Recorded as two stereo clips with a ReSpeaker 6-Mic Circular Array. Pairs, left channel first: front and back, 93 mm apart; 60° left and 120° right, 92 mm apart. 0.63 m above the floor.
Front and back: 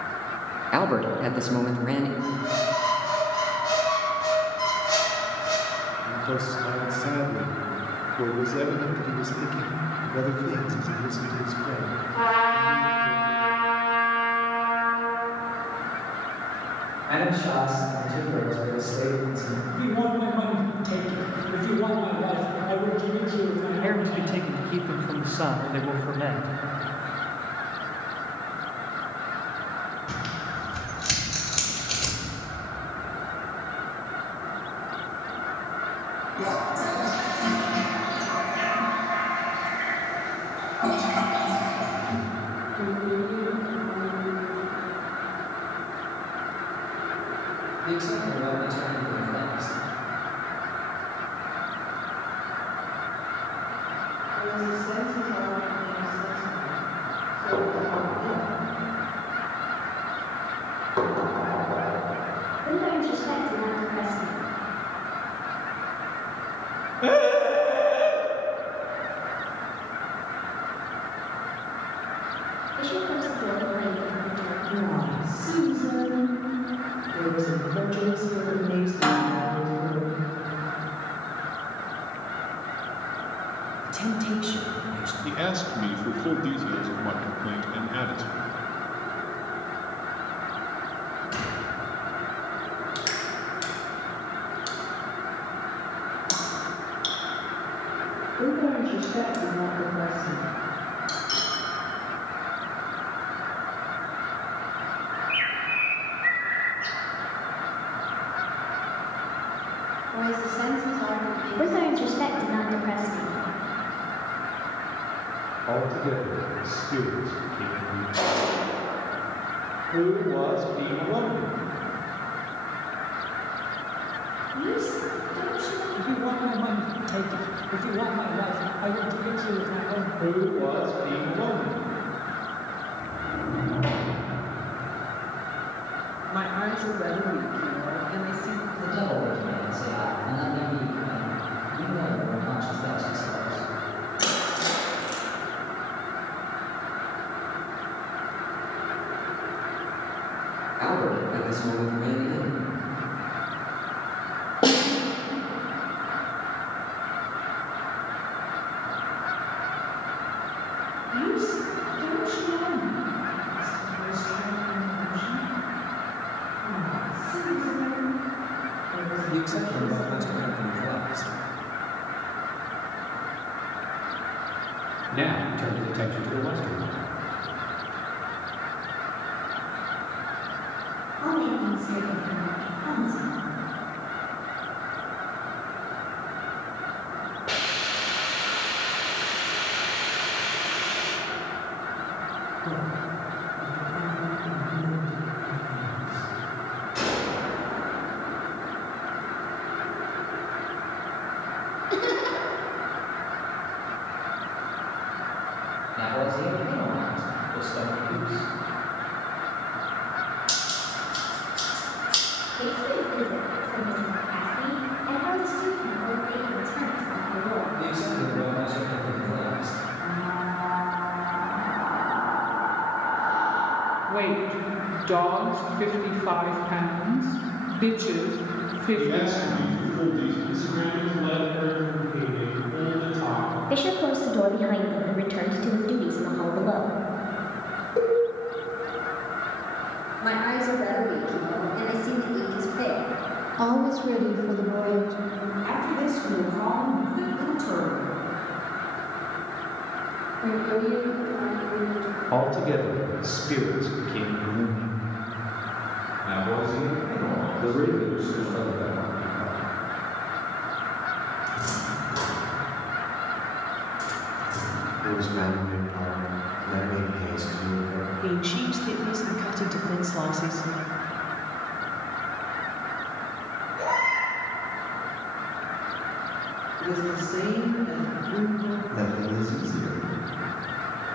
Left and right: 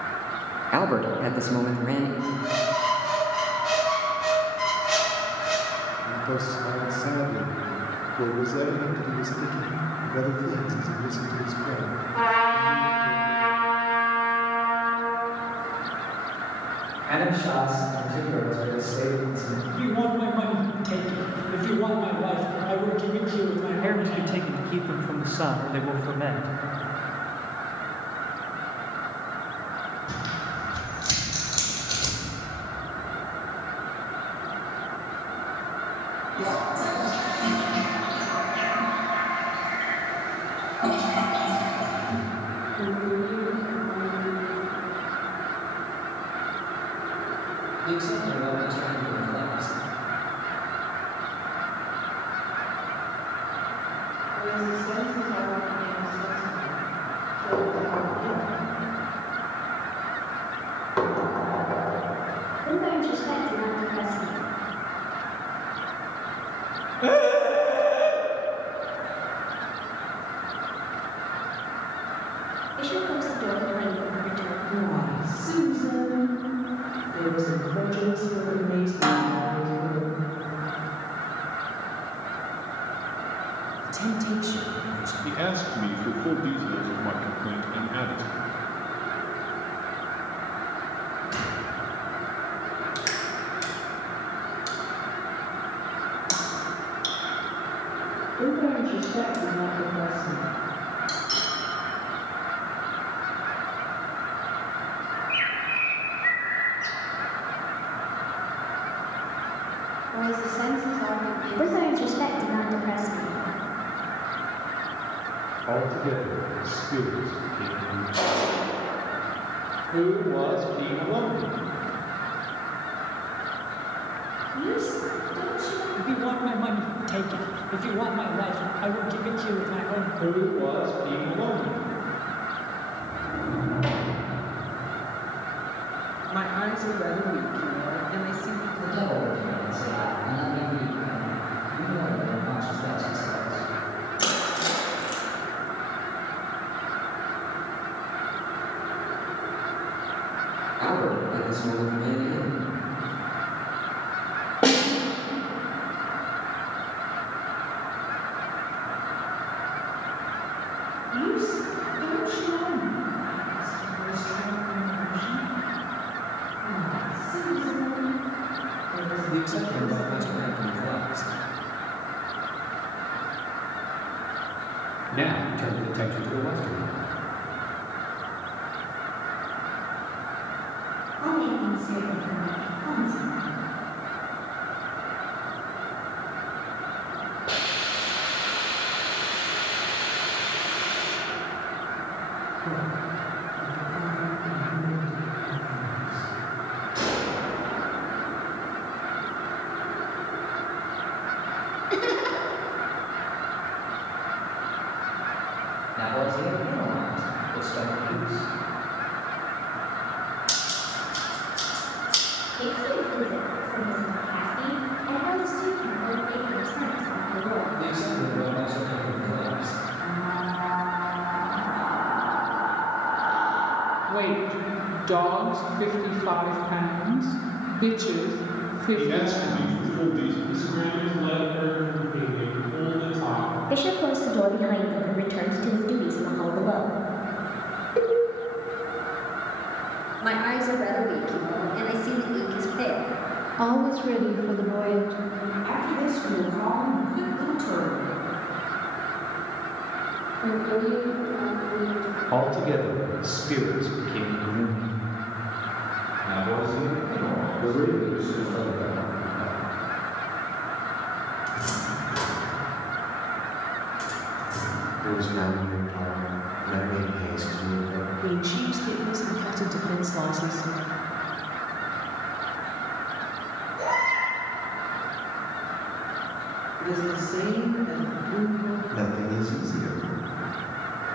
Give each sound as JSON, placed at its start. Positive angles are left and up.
{"t": 0.7, "sound": "a man speaking", "azimuth_deg": -115, "distance_m": 0.6}
{"t": 2.2, "sound": "a squeak", "azimuth_deg": -35, "distance_m": 1.0}
{"t": 6.1, "sound": "a man speaking", "azimuth_deg": 80, "distance_m": 0.8}
{"t": 12.2, "sound": "a trumpet", "azimuth_deg": -15, "distance_m": 1.7}
{"t": 17.1, "sound": "a man speaking", "azimuth_deg": 175, "distance_m": 2.5}
{"t": 19.7, "sound": "a man speaking", "azimuth_deg": -25, "distance_m": 1.5}
{"t": 23.8, "sound": "a man speaking", "azimuth_deg": -145, "distance_m": 0.5}
{"t": 30.1, "sound": "tearing paper", "azimuth_deg": -90, "distance_m": 1.5}
{"t": 36.4, "sound": "a toilet flushing", "azimuth_deg": -125, "distance_m": 1.9}
{"t": 42.8, "sound": "a woman speaking", "azimuth_deg": 135, "distance_m": 2.0}
{"t": 47.8, "sound": "a man speaking", "azimuth_deg": -135, "distance_m": 2.5}
{"t": 54.4, "sound": "a woman speaking", "azimuth_deg": -10, "distance_m": 2.0}
{"t": 57.5, "sound": "knocking", "azimuth_deg": 145, "distance_m": 1.1}
{"t": 62.6, "sound": "a woman speaking", "azimuth_deg": 120, "distance_m": 2.0}
{"t": 67.0, "sound": "a scream", "azimuth_deg": 45, "distance_m": 0.8}
{"t": 72.8, "sound": "a woman speaking", "azimuth_deg": -30, "distance_m": 1.4}
{"t": 74.7, "sound": "a woman speaking", "azimuth_deg": 105, "distance_m": 2.0}
{"t": 79.0, "sound": "a snare drum", "azimuth_deg": -75, "distance_m": 1.2}
{"t": 83.8, "sound": "a woman speaking", "azimuth_deg": -105, "distance_m": 0.7}
{"t": 85.2, "sound": "a man speaking", "azimuth_deg": -110, "distance_m": 0.5}
{"t": 91.3, "sound": "snoring", "azimuth_deg": -170, "distance_m": 2.5}
{"t": 93.0, "sound": "crushing", "azimuth_deg": 5, "distance_m": 1.0}
{"t": 98.4, "sound": "a woman speaking", "azimuth_deg": -160, "distance_m": 3.0}
{"t": 101.1, "sound": "cutlery clinking", "azimuth_deg": 30, "distance_m": 1.6}
{"t": 105.1, "sound": "a bird", "azimuth_deg": 115, "distance_m": 0.6}
{"t": 110.1, "sound": "a woman speaking", "azimuth_deg": -150, "distance_m": 1.1}
{"t": 111.6, "sound": "a woman speaking", "azimuth_deg": 60, "distance_m": 0.9}
{"t": 115.7, "sound": "a man speaking", "azimuth_deg": -65, "distance_m": 0.7}
{"t": 118.1, "sound": "a gunshot", "azimuth_deg": 35, "distance_m": 1.6}
{"t": 119.9, "sound": "a man speaking", "azimuth_deg": -140, "distance_m": 1.0}
{"t": 124.5, "sound": "a woman speaking", "azimuth_deg": 20, "distance_m": 1.4}
{"t": 126.0, "sound": "a man speaking", "azimuth_deg": 155, "distance_m": 0.8}
{"t": 130.2, "sound": "a man speaking", "azimuth_deg": -125, "distance_m": 1.7}
{"t": 132.9, "sound": "a sliding door", "azimuth_deg": -50, "distance_m": 0.8}
{"t": 136.3, "sound": "a woman speaking", "azimuth_deg": 125, "distance_m": 0.5}
{"t": 138.8, "sound": "a man speaking", "azimuth_deg": -155, "distance_m": 2.0}
{"t": 144.2, "sound": "crushing", "azimuth_deg": 30, "distance_m": 1.7}
{"t": 150.8, "sound": "a man speaking", "azimuth_deg": -130, "distance_m": 3.0}
{"t": 154.6, "sound": "a snare drum", "azimuth_deg": -15, "distance_m": 1.8}
{"t": 161.1, "sound": "a woman speaking", "azimuth_deg": 170, "distance_m": 3.0}
{"t": 166.6, "sound": "a woman speaking", "azimuth_deg": 180, "distance_m": 2.5}
{"t": 169.3, "sound": "a man speaking", "azimuth_deg": 20, "distance_m": 0.6}
{"t": 175.1, "sound": "a man speaking", "azimuth_deg": 115, "distance_m": 1.0}
{"t": 181.2, "sound": "a woman speaking", "azimuth_deg": -175, "distance_m": 2.5}
{"t": 187.5, "sound": "a hiss", "azimuth_deg": 85, "distance_m": 1.0}
{"t": 192.7, "sound": "a man speaking", "azimuth_deg": -50, "distance_m": 1.0}
{"t": 196.9, "sound": "a gunshot", "azimuth_deg": -95, "distance_m": 2.0}
{"t": 201.9, "sound": "laughter", "azimuth_deg": -20, "distance_m": 1.0}
{"t": 205.9, "sound": "a man speaking", "azimuth_deg": 0, "distance_m": 1.9}
{"t": 210.5, "sound": "scissors", "azimuth_deg": 180, "distance_m": 2.5}
{"t": 212.6, "sound": "a woman speaking", "azimuth_deg": 55, "distance_m": 1.6}
{"t": 217.8, "sound": "a man speaking", "azimuth_deg": -120, "distance_m": 2.5}
{"t": 220.0, "sound": "frying", "azimuth_deg": -30, "distance_m": 1.4}
{"t": 224.1, "sound": "a woman speaking", "azimuth_deg": -125, "distance_m": 0.8}
{"t": 228.9, "sound": "a man speaking", "azimuth_deg": 155, "distance_m": 2.0}
{"t": 230.5, "sound": "a man speaking", "azimuth_deg": -140, "distance_m": 2.0}
{"t": 233.7, "sound": "a woman speaking", "azimuth_deg": 45, "distance_m": 0.8}
{"t": 238.0, "sound": "a cowbell", "azimuth_deg": -40, "distance_m": 1.1}
{"t": 240.2, "sound": "a woman speaking", "azimuth_deg": -35, "distance_m": 0.9}
{"t": 243.6, "sound": "a woman speaking", "azimuth_deg": 175, "distance_m": 0.7}
{"t": 245.6, "sound": "a woman speaking", "azimuth_deg": -130, "distance_m": 2.0}
{"t": 250.4, "sound": "a woman speaking", "azimuth_deg": -100, "distance_m": 2.0}
{"t": 252.3, "sound": "a man speaking", "azimuth_deg": -60, "distance_m": 1.0}
{"t": 256.2, "sound": "a man speaking", "azimuth_deg": -85, "distance_m": 1.7}
{"t": 257.6, "sound": "a man speaking", "azimuth_deg": 85, "distance_m": 0.9}
{"t": 261.5, "sound": "a cupboard door", "azimuth_deg": 140, "distance_m": 1.3}
{"t": 265.0, "sound": "a man speaking", "azimuth_deg": 25, "distance_m": 1.2}
{"t": 268.2, "sound": "a woman speaking", "azimuth_deg": -85, "distance_m": 0.9}
{"t": 273.8, "sound": "a baby crying", "azimuth_deg": -150, "distance_m": 2.5}
{"t": 276.8, "sound": "a woman speaking", "azimuth_deg": -60, "distance_m": 1.5}
{"t": 278.9, "sound": "a man speaking", "azimuth_deg": 170, "distance_m": 1.0}